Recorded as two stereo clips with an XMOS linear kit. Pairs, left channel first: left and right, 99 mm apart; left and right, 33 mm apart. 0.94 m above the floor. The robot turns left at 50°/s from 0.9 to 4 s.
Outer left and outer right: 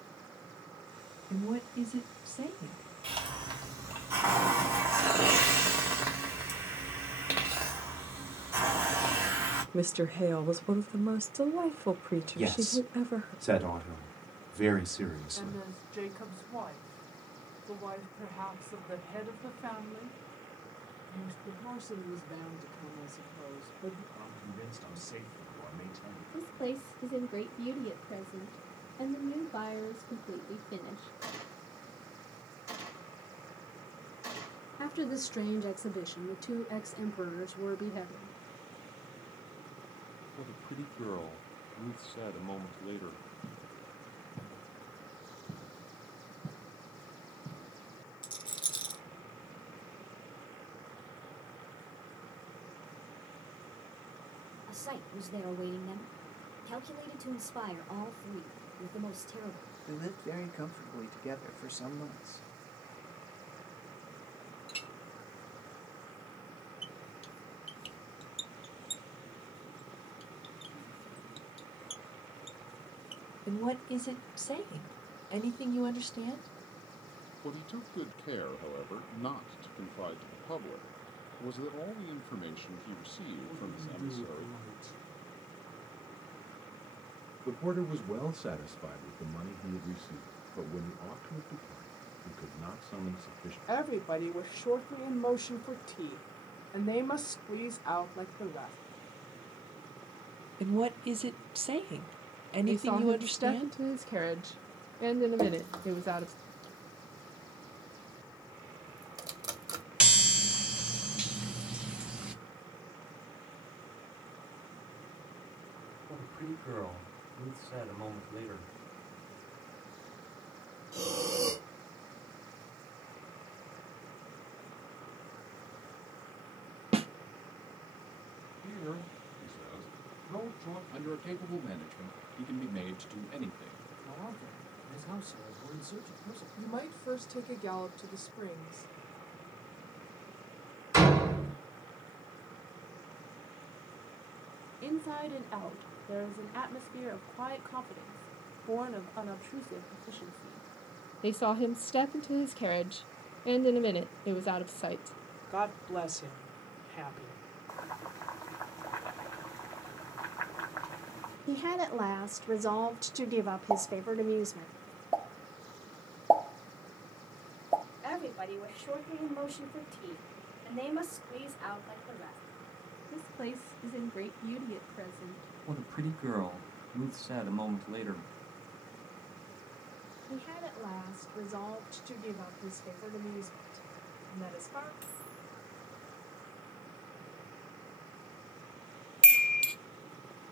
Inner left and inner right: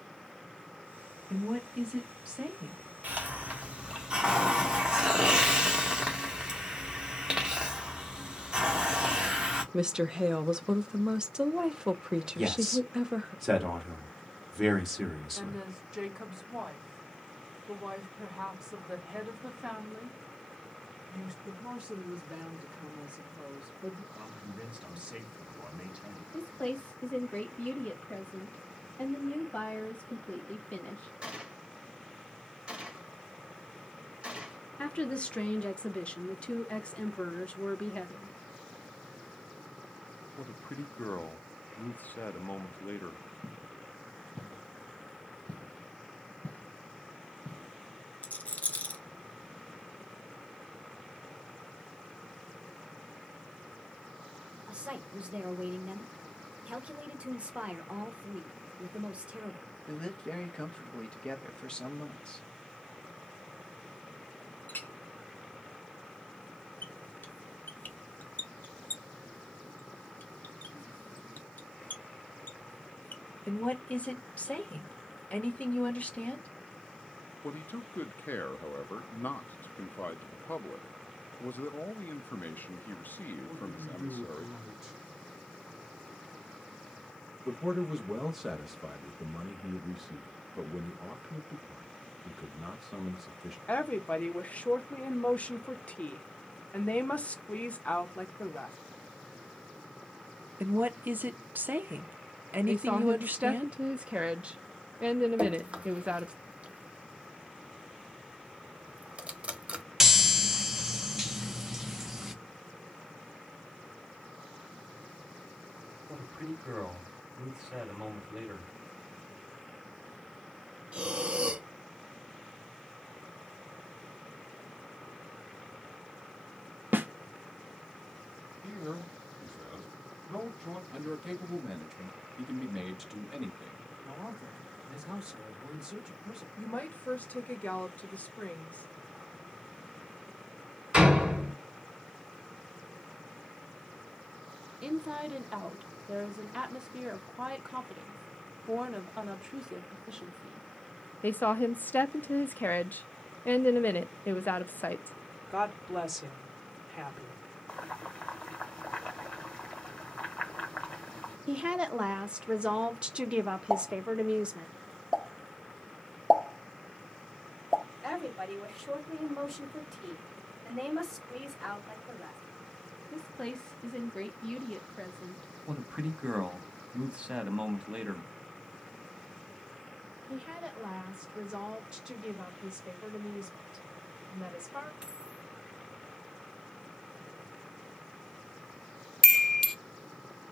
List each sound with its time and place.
1.3 s a woman speaking: 25° right, 1.1 m; by 2.9 s 100° right, 1.1 m
3.0 s a hiss: 110° right, 1.4 m; by 9.6 s 155° right, 1.4 m
9.7 s a woman speaking: 25° right (ahead or behind), 0.5 m
12.3 s a man speaking: centre (ahead or behind), 1.8 m
15.3 s a woman speaking: 15° right (ahead or behind), 1.4 m
21.4 s a woman speaking: 35° right (ahead or behind), 2 m
24.1 s a man speaking: 35° right (ahead or behind), 2.0 m
26.3 s a woman speaking: 50° left (ahead or behind), 1.2 m
31.2 s a gunshot: 30° right (ahead or behind), 1.7 m
34.8 s a woman speaking: 40° left (ahead or behind), 0.8 m
40.4 s a man speaking: 65° left (ahead or behind), 0.6 m
43.4 s footsteps: 15° left (ahead or behind), 2.0 m; by 47.7 s 45° left (ahead or behind), 1.4 m
48.2 s a rattle: 50° left (ahead or behind), 0.8 m
54.7 s a woman speaking: 40° right (ahead or behind), 1.1 m
59.9 s a man speaking: 30° left (ahead or behind), 1.0 m
64.7 s a clink: 70° left (ahead or behind), 0.8 m
66.8 s a squeak: 75° left (ahead or behind), 0.9 m
73.5 s a woman speaking: 45° left (ahead or behind), 1.1 m
77.4 s a man speaking: 70° left (ahead or behind), 0.5 m
83.5 s a man speaking: 20° right (ahead or behind), 2 m
87.4 s a man speaking: 5° right (ahead or behind), 0.7 m
93.7 s a woman speaking: 45° left (ahead or behind), 0.8 m
100.6 s a woman speaking: 70° right (ahead or behind), 0.6 m
102.7 s a woman speaking: 35° right (ahead or behind), 0.5 m
105.4 s dripping: 40° right (ahead or behind), 0.8 m
110.0 s a chime: 10° right (ahead or behind), 0.8 m
116.1 s a man speaking: 25° right (ahead or behind), 2.5 m
120.9 s breathing: 35° right (ahead or behind), 0.7 m
126.9 s a snare drum: 85° right, 0.7 m
128.6 s a man speaking: 10° left (ahead or behind), 2.0 m
130.9 s a man speaking: 5° right (ahead or behind), 1.2 m
134.0 s a man speaking: 20° right (ahead or behind), 2.0 m
136.6 s a woman speaking: 50° left (ahead or behind), 1.1 m
140.9 s a door slam: 35° right (ahead or behind), 2.5 m
144.8 s a woman speaking: 25° right (ahead or behind), 0.8 m
151.2 s a woman speaking: 70° left (ahead or behind), 0.5 m
155.5 s a woman speaking: 10° right (ahead or behind), 1.3 m
157.7 s boiling: 35° left (ahead or behind), 1.1 m
161.5 s a woman speaking: 35° right (ahead or behind), 0.7 m
163.7 s a pop: 20° right (ahead or behind), 0.5 m
168.0 s a woman speaking: centre (ahead or behind), 2 m
173.1 s a woman speaking: 25° left (ahead or behind), 0.8 m
175.7 s a man speaking: 40° right (ahead or behind), 1.1 m
180.3 s a woman speaking: 25° right (ahead or behind), 1.9 m
185.0 s a dropped coin: 25° right (ahead or behind), 2 m
189.2 s a chime: 10° left (ahead or behind), 0.5 m